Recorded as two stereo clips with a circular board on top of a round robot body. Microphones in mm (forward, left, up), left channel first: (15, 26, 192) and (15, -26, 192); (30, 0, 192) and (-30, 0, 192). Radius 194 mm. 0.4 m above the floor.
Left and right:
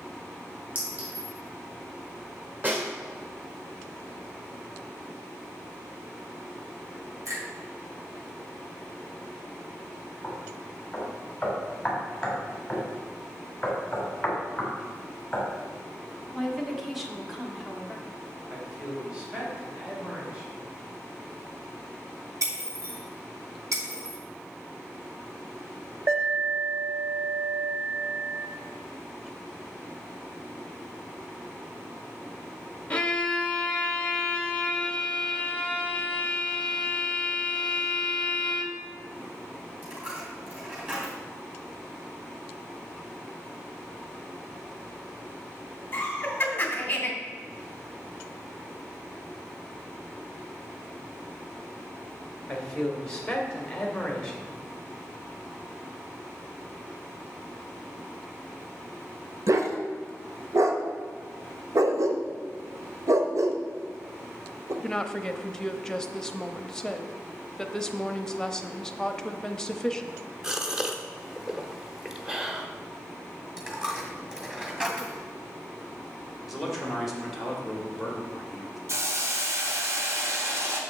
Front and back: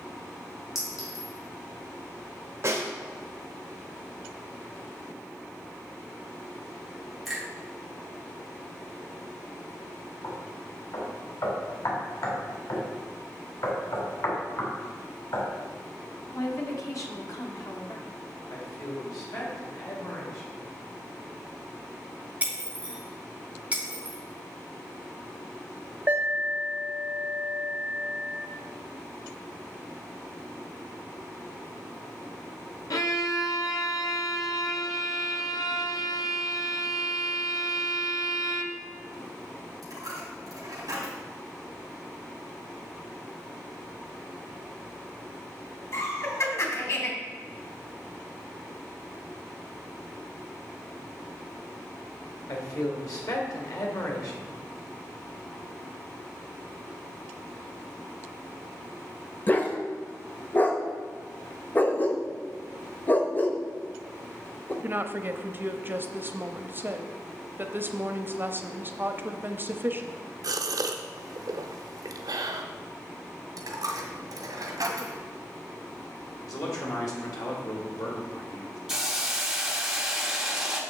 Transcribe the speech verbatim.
My vindication will come, however. I feel respect and admiration. I feel respect and admiration. Do not forget what you have just this moment said, that this morning's lessons ought to have been sufficient. His electronized metallic robe burdened my hand.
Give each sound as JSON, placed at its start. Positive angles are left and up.
{"t": 0.8, "sound": "a clink", "azimuth_deg": -30, "distance_m": 3.5}
{"t": 2.6, "sound": "a snare drum", "azimuth_deg": -145, "distance_m": 2.0}
{"t": 7.2, "sound": "a finger snap", "azimuth_deg": -95, "distance_m": 4.0}
{"t": 10.2, "sound": "knocking", "azimuth_deg": 10, "distance_m": 2.5}
{"t": 16.3, "sound": "a woman speaking", "azimuth_deg": 0, "distance_m": 1.8}
{"t": 18.5, "sound": "a man speaking", "azimuth_deg": -20, "distance_m": 4.0}
{"t": 22.4, "sound": "breaking glass", "azimuth_deg": -115, "distance_m": 2.0}
{"t": 26.1, "sound": "an alarm", "azimuth_deg": -120, "distance_m": 1.5}
{"t": 32.9, "sound": "a violin", "azimuth_deg": 25, "distance_m": 0.6}
{"t": 39.8, "sound": "a dropped coin", "azimuth_deg": -155, "distance_m": 3.0}
{"t": 45.9, "sound": "laughter", "azimuth_deg": 30, "distance_m": 2.5}
{"t": 52.5, "sound": "a man speaking", "azimuth_deg": 15, "distance_m": 2.0}
{"t": 59.5, "sound": "a dog barking", "azimuth_deg": -60, "distance_m": 0.8}
{"t": 64.8, "sound": "a woman speaking", "azimuth_deg": 160, "distance_m": 1.0}
{"t": 70.4, "sound": "a gasp", "azimuth_deg": -170, "distance_m": 0.6}
{"t": 73.6, "sound": "a dropped coin", "azimuth_deg": -165, "distance_m": 1.5}
{"t": 76.5, "sound": "a man speaking", "azimuth_deg": 0, "distance_m": 3.0}
{"t": 78.9, "sound": "a hiss", "azimuth_deg": -100, "distance_m": 1.7}